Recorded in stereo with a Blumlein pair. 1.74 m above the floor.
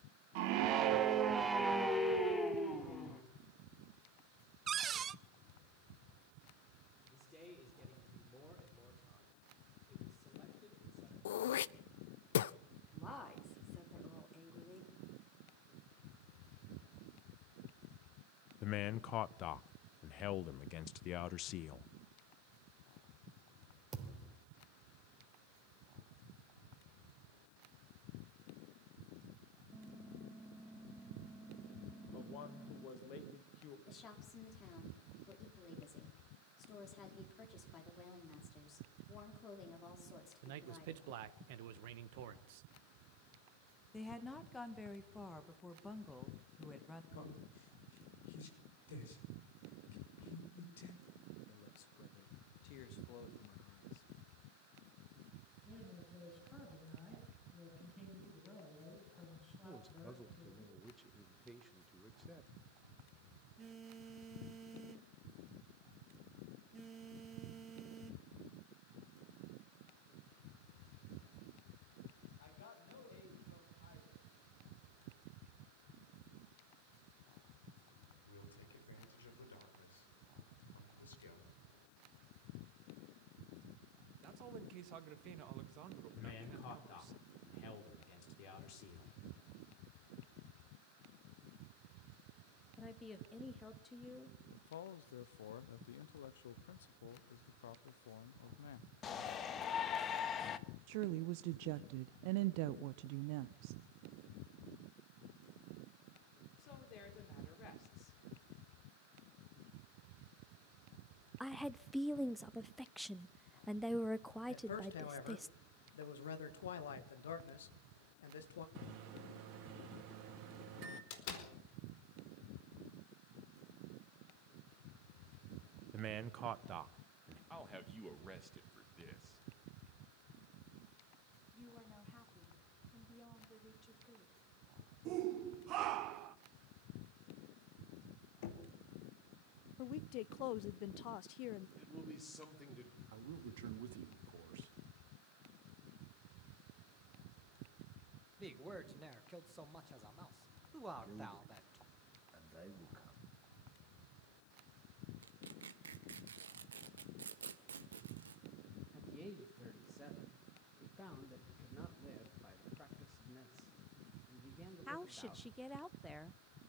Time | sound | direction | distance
0.3 | a scream | 50° right | 2.5 m
4.7 | a cupboard door | 25° right | 0.7 m
7.1 | a man speaking | 15° left | 6 m
11.2 | throat clearing | 60° left | 0.5 m
12.9 | a woman speaking | 20° left | 4.5 m
18.6 | a man speaking | 35° left | 0.6 m
23.9 | a thud | 15° right | 4 m
29.7 | typing on a keyboard | 5° right | 1.1 m
32.1 | a man speaking | 40° left | 2.5 m
33.9 | a woman speaking | 30° left | 5.5 m
40.4 | a man speaking | 50° right | 1.7 m
43.9 | a woman speaking | 10° left | 2 m
47.1 | a man speaking | 60° left | 6.5 m
51.5 | a man speaking | 45° left | 2.5 m
55.6 | a man speaking | 10° left | 9.5 m
59.6 | a man speaking | straight ahead | 2 m
63.6 | a phone buzzing | 20° right | 1.0 m
72.4 | a man speaking | 65° left | 8 m
78.2 | a man speaking | 70° left | 5.5 m
84.2 | a man speaking | 40° right | 2.5 m
86.2 | a man speaking | 45° left | 5 m
92.8 | a woman speaking | 15° left | 3 m
94.5 | a man speaking | 60° left | 0.9 m
99.0 | a shout | 25° left | 2 m
100.9 | a woman speaking | 45° right | 0.7 m
106.6 | a woman speaking | 35° left | 5.5 m
111.4 | a woman speaking | straight ahead | 0.9 m
114.5 | a man speaking | 60° left | 2.5 m
118.8 | a microwave | 40° right | 3 m
121.1 | a door slam | 45° left | 4.5 m
125.9 | a man speaking | 30° right | 1.3 m
127.5 | a man speaking | 5° right | 2.5 m
131.5 | a woman speaking | 10° left | 4 m
135.1 | a shout | 35° right | 1.1 m
138.4 | knocking | 50° left | 2.5 m
139.8 | a woman speaking | 40° left | 0.5 m
141.8 | a man speaking | 15° left | 5.5 m
143.1 | a man speaking | 60° right | 2.5 m
148.4 | a man speaking | 5° right | 2 m
151.1 | a man speaking | 10° right | 2.5 m
155.2 | tearing paper | 70° right | 1.4 m
158.9 | a man speaking | 10° left | 2.5 m
164.9 | a woman speaking | 5° left | 0.6 m